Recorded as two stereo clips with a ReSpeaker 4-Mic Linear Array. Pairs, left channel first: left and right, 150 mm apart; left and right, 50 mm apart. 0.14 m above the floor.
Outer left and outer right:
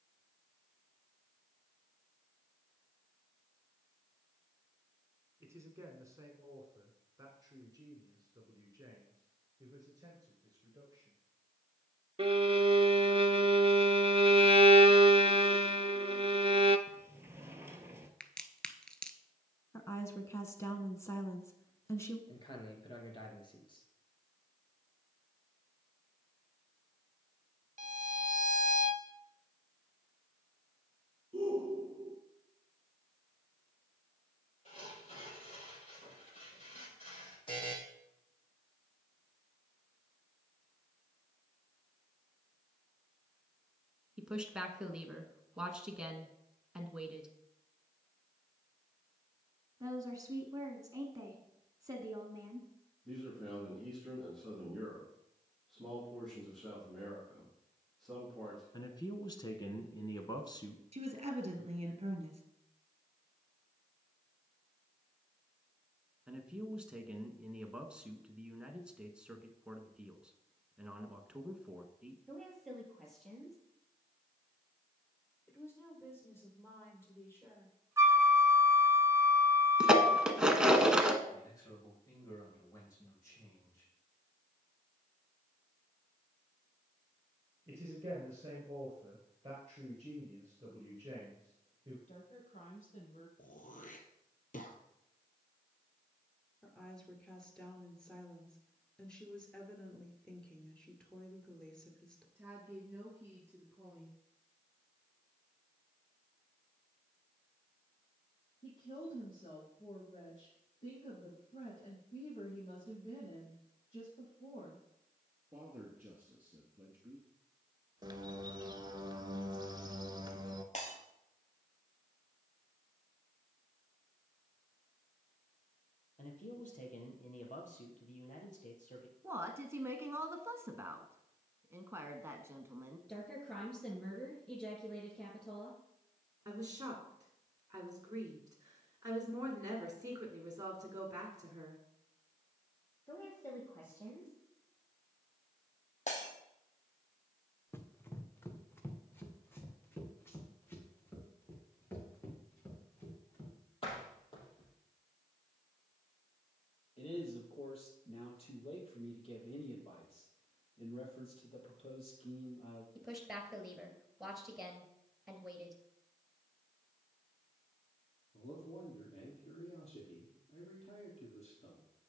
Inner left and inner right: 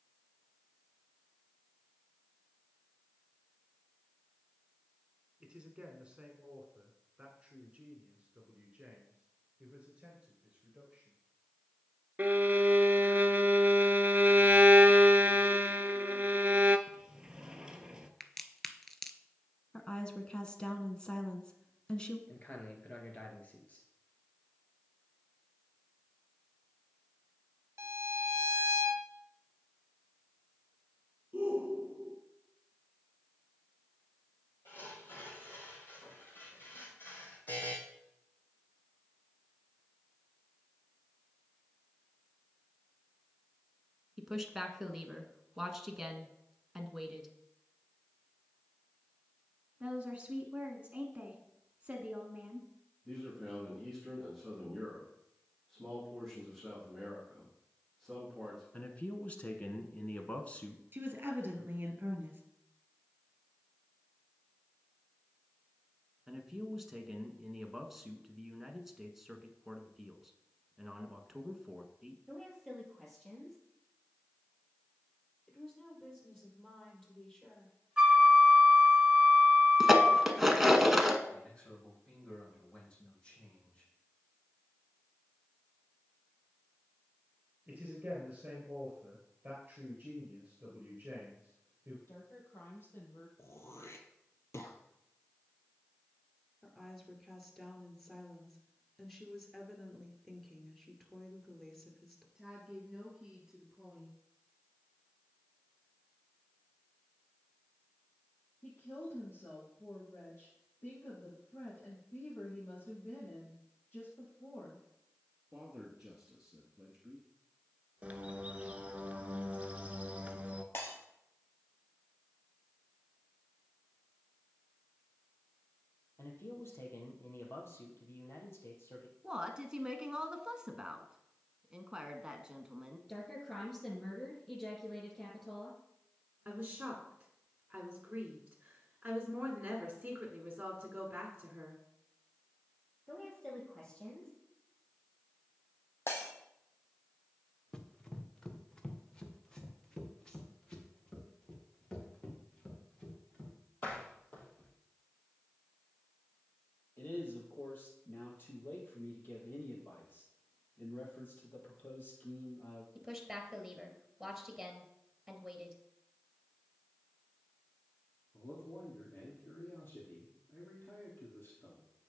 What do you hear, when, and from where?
5.4 s a man speaking: 20° right (ahead or behind), 1.8 m; by 11.2 s 25° right (ahead or behind), 3 m
12.2 s a violin: 40° right (ahead or behind), 0.6 m
16.9 s a sliding door: 15° right (ahead or behind), 0.8 m
18.2 s a crack: 5° left (ahead or behind), 0.8 m
19.7 s a woman speaking: 20° left (ahead or behind), 1.0 m
22.3 s a man speaking: 35° left (ahead or behind), 2.5 m
27.8 s a violin: 60° right (ahead or behind), 0.7 m
31.3 s a shout: 35° right (ahead or behind), 3 m
34.6 s tearing paper: 55° left (ahead or behind), 5.5 m
37.5 s a buzzer: 35° left (ahead or behind), 2.5 m
44.2 s a woman speaking: 5° right (ahead or behind), 1.4 m
49.8 s a woman speaking: 25° right (ahead or behind), 1.2 m
53.0 s a man speaking: centre (ahead or behind), 4.5 m
58.7 s a man speaking: 30° left (ahead or behind), 1.2 m
60.9 s a woman speaking: 45° right (ahead or behind), 2 m
66.3 s a man speaking: 5° right (ahead or behind), 1.3 m
72.3 s a woman speaking: centre (ahead or behind), 4 m
75.5 s a woman speaking: 20° left (ahead or behind), 4.5 m
78.0 s a flute: 20° right (ahead or behind), 0.9 m
79.8 s dishes clattering: 5° right (ahead or behind), 1.0 m
81.3 s a man speaking: 20° left (ahead or behind), 5.5 m
87.7 s a man speaking: 25° right (ahead or behind), 3 m
92.1 s a woman speaking: 55° left (ahead or behind), 4 m
93.4 s throat clearing: 70° left (ahead or behind), 1.4 m
96.6 s a woman speaking: 5° left (ahead or behind), 2.5 m
102.3 s a woman speaking: 10° right (ahead or behind), 2.5 m
108.6 s a woman speaking: 50° left (ahead or behind), 5.5 m
115.5 s a man speaking: 15° right (ahead or behind), 1.8 m
118.0 s a bird: 30° right (ahead or behind), 0.8 m
120.7 s breaking glass: 55° left (ahead or behind), 2 m
126.2 s a man speaking: 60° left (ahead or behind), 3 m
129.2 s a woman speaking: 15° right (ahead or behind), 1.1 m
133.1 s a woman speaking: 10° left (ahead or behind), 5.5 m
136.4 s a woman speaking: 25° right (ahead or behind), 1.9 m
143.1 s a woman speaking: 20° left (ahead or behind), 5 m
146.1 s breaking glass: 55° left (ahead or behind), 2.5 m
147.7 s running footsteps: 15° left (ahead or behind), 1.1 m
153.8 s a door slam: 35° left (ahead or behind), 3.5 m
157.0 s a man speaking: 45° left (ahead or behind), 4.5 m
162.9 s a woman speaking: centre (ahead or behind), 2.5 m
168.3 s a man speaking: 45° left (ahead or behind), 3.5 m